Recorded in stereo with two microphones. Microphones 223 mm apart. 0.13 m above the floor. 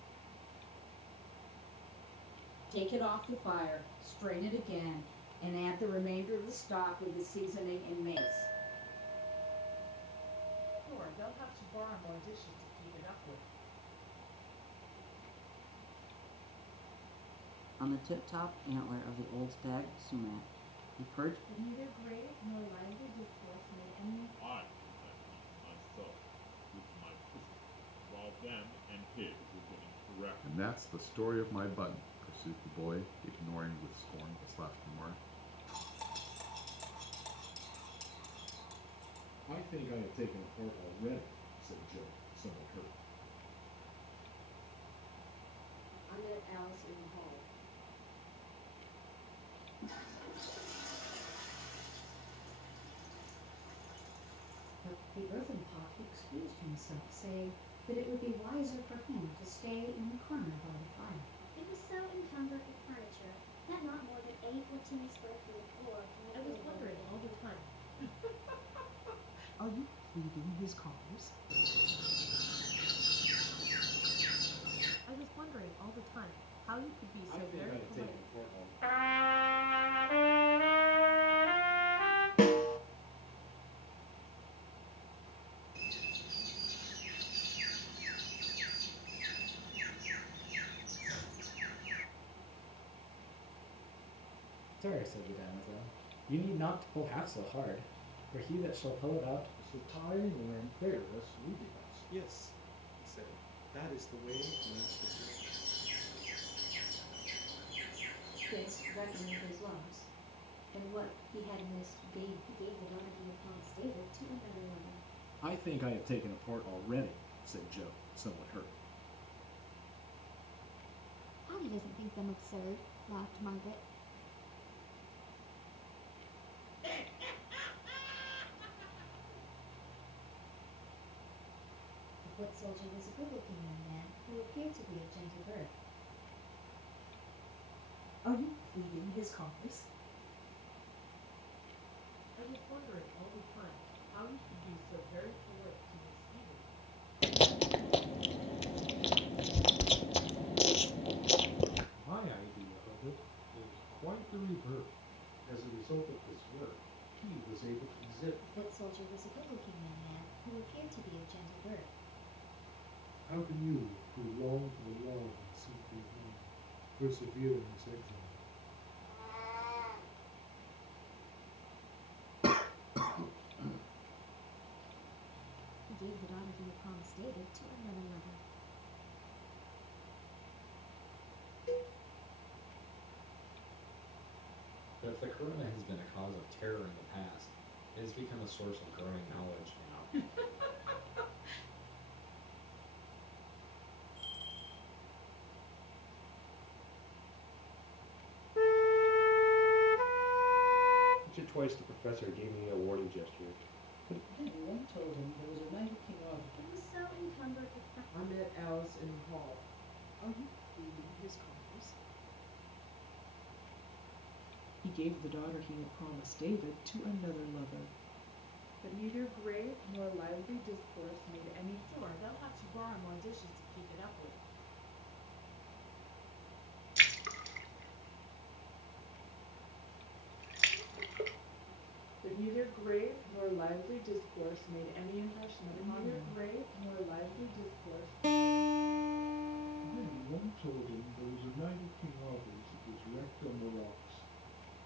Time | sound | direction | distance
2.7 | a woman speaking | 60° left (ahead or behind) | 3.5 m
8.2 | a clink | 20° left (ahead or behind) | 1.9 m
10.9 | a woman speaking | 45° left (ahead or behind) | 4.5 m
17.8 | a man speaking | 20° right (ahead or behind) | 1.2 m
21.5 | a woman speaking | 60° left (ahead or behind) | 6.5 m
24.4 | a man speaking | 30° left (ahead or behind) | 1.5 m
30.4 | a man speaking | 10° left (ahead or behind) | 1.1 m
35.7 | cutlery clinking | centre (ahead or behind) | 4 m
39.5 | a man speaking | 45° left (ahead or behind) | 2 m
46.1 | a woman speaking | 70° left (ahead or behind) | 4.5 m
49.8 | a toilet flushing | 75° left (ahead or behind) | 6 m
54.8 | a woman speaking | 15° right (ahead or behind) | 2.5 m
61.6 | a woman speaking | 70° left (ahead or behind) | 5.5 m
66.3 | a woman speaking | 65° left (ahead or behind) | 3 m
68.0 | a giggle | 65° left (ahead or behind) | 5.5 m
69.6 | a woman speaking | 20° left (ahead or behind) | 1.2 m
71.5 | a bird | 20° left (ahead or behind) | 1.2 m
75.1 | a woman speaking | 15° right (ahead or behind) | 1.3 m
77.3 | a man speaking | 80° left | 7.5 m
78.8 | a trumpet | 50° left (ahead or behind) | 3 m
82.4 | a snare drum | 35° left (ahead or behind) | 0.6 m
85.8 | a bird | 45° right (ahead or behind) | 0.8 m
91.0 | chopping | 55° left (ahead or behind) | 3 m
94.8 | a man speaking | 40° left (ahead or behind) | 3 m
99.6 | a man speaking | 60° left (ahead or behind) | 2.5 m
102.1 | a man speaking | 45° left (ahead or behind) | 2.0 m
104.3 | a bird | 75° left (ahead or behind) | 6.5 m
108.5 | a woman speaking | 15° left (ahead or behind) | 3.5 m
112.5 | a woman speaking | 45° left (ahead or behind) | 3.5 m
115.4 | a man speaking | 5° left (ahead or behind) | 1.4 m
121.5 | a woman speaking | 20° left (ahead or behind) | 1.2 m
126.8 | laughter | 60° left (ahead or behind) | 4 m
132.2 | a woman speaking | 10° right (ahead or behind) | 2.5 m
138.2 | a woman speaking | 55° left (ahead or behind) | 3.5 m
142.4 | a woman speaking | 70° left (ahead or behind) | 4.5 m
147.2 | chewing | 30° left (ahead or behind) | 0.5 m
151.9 | a man speaking | 25° left (ahead or behind) | 2 m
155.5 | a man speaking | 75° left (ahead or behind) | 5 m
158.4 | a woman speaking | 70° left (ahead or behind) | 3.5 m
163.3 | a man speaking | 45° right (ahead or behind) | 1.8 m
169.0 | a cat meowing | 60° left (ahead or behind) | 2 m
172.4 | a cough | 25° right (ahead or behind) | 1.5 m
175.9 | a woman speaking | 15° left (ahead or behind) | 1.6 m
181.7 | a cowbell | 75° left (ahead or behind) | 4.5 m
185.0 | a man speaking | 60° left (ahead or behind) | 4.5 m
190.1 | a giggle | 60° left (ahead or behind) | 7 m
194.2 | a bell | 35° left (ahead or behind) | 2.5 m
198.6 | a flute | 55° left (ahead or behind) | 0.6 m
201.3 | a man speaking | 30° left (ahead or behind) | 3 m
204.3 | a man speaking | 45° left (ahead or behind) | 3.5 m
206.6 | a woman speaking | 75° left (ahead or behind) | 6 m
208.1 | a woman speaking | 55° left (ahead or behind) | 3 m
210.2 | a woman speaking | 35° left (ahead or behind) | 2 m
214.8 | a woman speaking | 25° left (ahead or behind) | 1.4 m
218.8 | a woman speaking | 10° left (ahead or behind) | 2.5 m
221.9 | a woman speaking | 70° left (ahead or behind) | 4 m
227.0 | a splash | 55° right (ahead or behind) | 0.6 m
232.2 | a woman speaking | 70° left (ahead or behind) | 5 m
235.7 | a woman speaking | 70° left (ahead or behind) | 4 m
238.2 | a guitar | 35° right (ahead or behind) | 1.5 m
239.8 | a man speaking | 70° left (ahead or behind) | 5 m